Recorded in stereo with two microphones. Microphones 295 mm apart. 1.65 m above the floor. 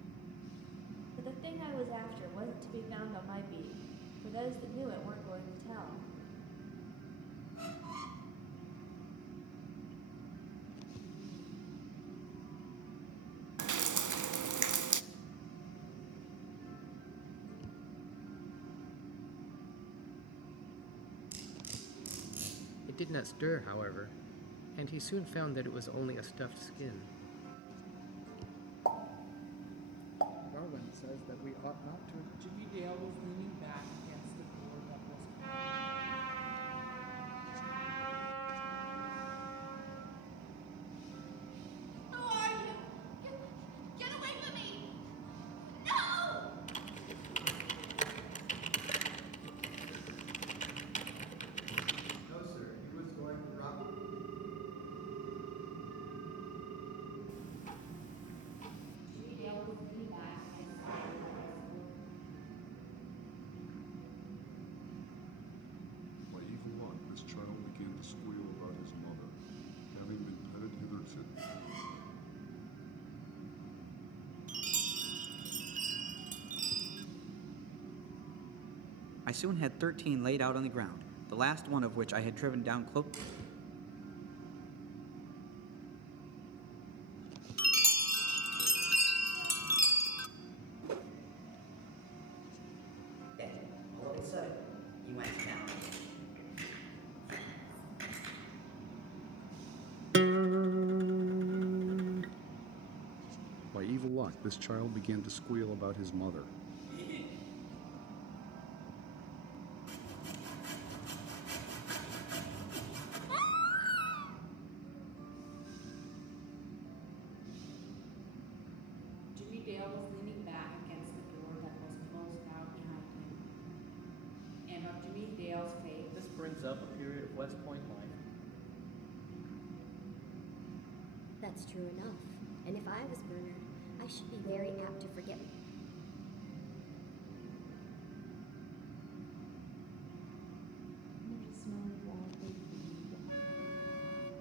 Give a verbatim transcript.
But the thing I was after wasn't to be found on my beat, for those that knew it weren't going to tell. It did not stir, however, and he soon found that it was only a stuffed skin. Darwin says that we ought not to... Jimmie Dale was leaning back against the door that was... Who are you? Get, get away from me! No! No, sir. He was going to rob me. Jimmie Dale was leaning back against the door. My evil eye, this child began to squeal about his mother, having been petted hitherto. I soon had thirteen laid out on the ground, the last one of which I had driven down close. All of a sudden, he went down. By evil luck, this child began to squeal about his mother. Jimmie Dale was leaning back against the door that was closed out behind him. And of Jimmie Dale's face, this brings up a period of West Point life. That's true enough. And if I was Bernard, I should be very apt to forget.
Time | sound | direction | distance
1.2 | a woman speaking | 15° right (ahead or behind) | 3.5 m
7.5 | a squeak | 60° left (ahead or behind) | 1.6 m
13.6 | dripping | 85° right | 0.6 m
21.3 | cutlery clinking | 5° right (ahead or behind) | 5.5 m
22.9 | a man speaking | 50° left (ahead or behind) | 0.5 m
28.9 | a pop | 45° left (ahead or behind) | 1.2 m
30.5 | a man speaking | 35° left (ahead or behind) | 0.7 m
32.4 | a woman speaking | 35° right (ahead or behind) | 2 m
35.4 | a trumpet | 35° left (ahead or behind) | 9 m
42.1 | a shout | 80° right | 5.5 m
46.7 | typing on a keyboard | 25° left (ahead or behind) | 1.5 m
52.3 | a man speaking | 55° left (ahead or behind) | 8 m
53.8 | a ringtone | 65° right (ahead or behind) | 2.5 m
57.3 | ticking | 25° left (ahead or behind) | 2.5 m
59.1 | a woman speaking | 65° left (ahead or behind) | 8 m
60.8 | a squeak | 75° left (ahead or behind) | 7 m
66.3 | a man speaking | 90° left | 1.4 m
71.3 | a squeak | 45° left (ahead or behind) | 3 m
74.5 | a chime | 25° right (ahead or behind) | 0.5 m
79.3 | a man speaking | 60° right (ahead or behind) | 0.5 m
83.1 | a door slam | 75° right (ahead or behind) | 8.5 m
87.6 | a chime | 60° left (ahead or behind) | 0.7 m
90.8 | a whoosh | 70° right (ahead or behind) | 0.8 m
93.4 | a man speaking | 40° right (ahead or behind) | 9.5 m
95.2 | a pop | 45° right (ahead or behind) | 9.5 m
100.1 | a guitar | 40° right (ahead or behind) | 0.9 m
103.7 | a man speaking | 50° right (ahead or behind) | 0.6 m
106.8 | a giggle | 75° right (ahead or behind) | 10 m
109.9 | sawing | 55° left (ahead or behind) | 4 m
113.3 | a baby crying | 15° left (ahead or behind) | 0.8 m
119.4 | a woman speaking | 30° right (ahead or behind) | 3.5 m
126.2 | a man speaking | 10° right (ahead or behind) | 3 m
131.4 | a woman speaking | 35° left (ahead or behind) | 1.3 m
134.4 | a piano | 35° left (ahead or behind) | 5 m
141.2 | a woman speaking | 20° left (ahead or behind) | 1.6 m
143.3 | a flute | 70° left (ahead or behind) | 0.7 m